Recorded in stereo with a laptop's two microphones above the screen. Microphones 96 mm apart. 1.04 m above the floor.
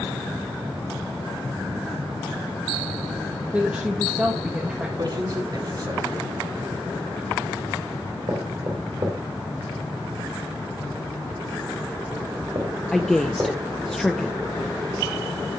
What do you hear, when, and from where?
3.5 s a woman speaking: 15° right (ahead or behind), 1.0 m
5.0 s a man speaking: 50° right (ahead or behind), 3.5 m
8.3 s knocking: 40° right (ahead or behind), 1.6 m
12.9 s a woman speaking: 5° left (ahead or behind), 0.8 m